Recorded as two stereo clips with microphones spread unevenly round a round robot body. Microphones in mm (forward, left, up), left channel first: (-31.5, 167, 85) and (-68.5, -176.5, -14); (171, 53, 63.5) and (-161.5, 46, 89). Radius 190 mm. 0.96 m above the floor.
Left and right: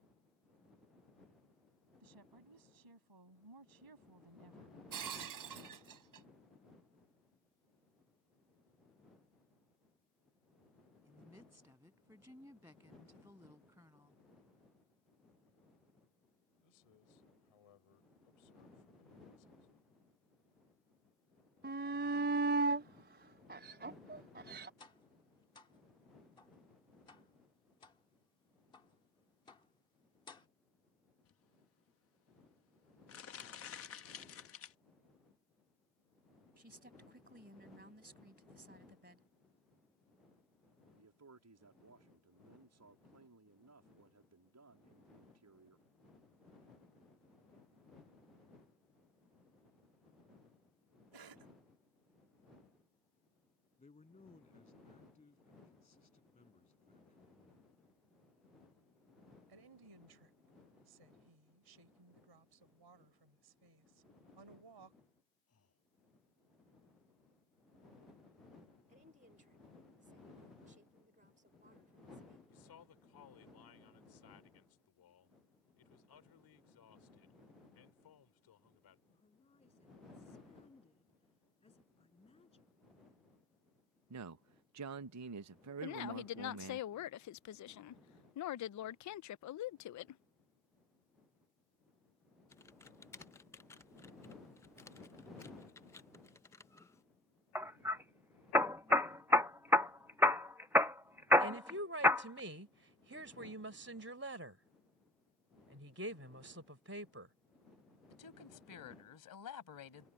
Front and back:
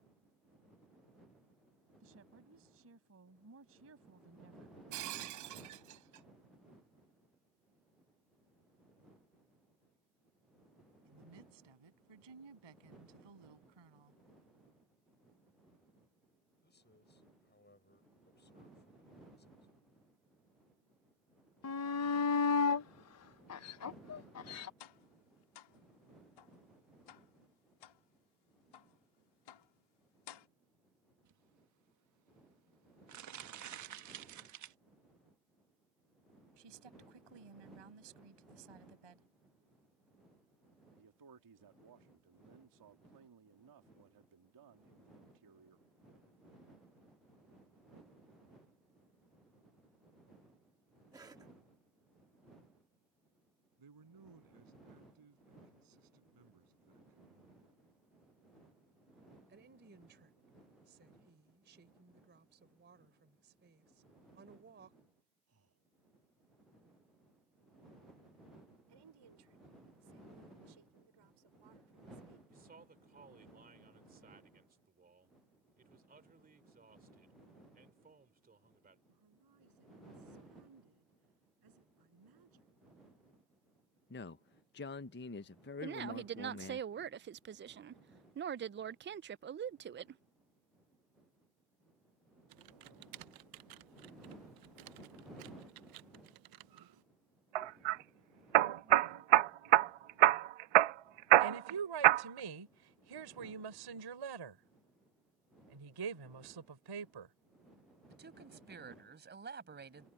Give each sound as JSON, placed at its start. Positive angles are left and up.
{"t": 2.0, "sound": "a woman speaking", "azimuth_deg": -125}
{"t": 4.9, "sound": "breaking glass", "azimuth_deg": -135}
{"t": 11.1, "sound": "a woman speaking", "azimuth_deg": 180}
{"t": 16.6, "sound": "a man speaking", "azimuth_deg": 65}
{"t": 21.6, "sound": "a shout", "azimuth_deg": -40}
{"t": 24.8, "sound": "tapping", "azimuth_deg": 5}
{"t": 31.2, "sound": "crumpling", "azimuth_deg": 145}
{"t": 36.6, "sound": "a woman speaking", "azimuth_deg": -160}
{"t": 41.0, "sound": "a man speaking", "azimuth_deg": -140}
{"t": 51.1, "sound": "a cough", "azimuth_deg": -100}
{"t": 53.8, "sound": "a man speaking", "azimuth_deg": 155}
{"t": 59.5, "sound": "a woman speaking", "azimuth_deg": -115}
{"t": 65.5, "sound": "breathing", "azimuth_deg": 130}
{"t": 68.9, "sound": "a woman speaking", "azimuth_deg": -165}
{"t": 72.5, "sound": "a man speaking", "azimuth_deg": 115}
{"t": 79.1, "sound": "a woman speaking", "azimuth_deg": 155}
{"t": 84.1, "sound": "a man speaking", "azimuth_deg": -55}
{"t": 85.8, "sound": "a woman speaking", "azimuth_deg": 130}
{"t": 92.5, "sound": "typing on a keyboard", "azimuth_deg": 175}
{"t": 97.5, "sound": "hammering", "azimuth_deg": 180}
{"t": 101.4, "sound": "a woman speaking", "azimuth_deg": -155}
{"t": 108.1, "sound": "a woman speaking", "azimuth_deg": 120}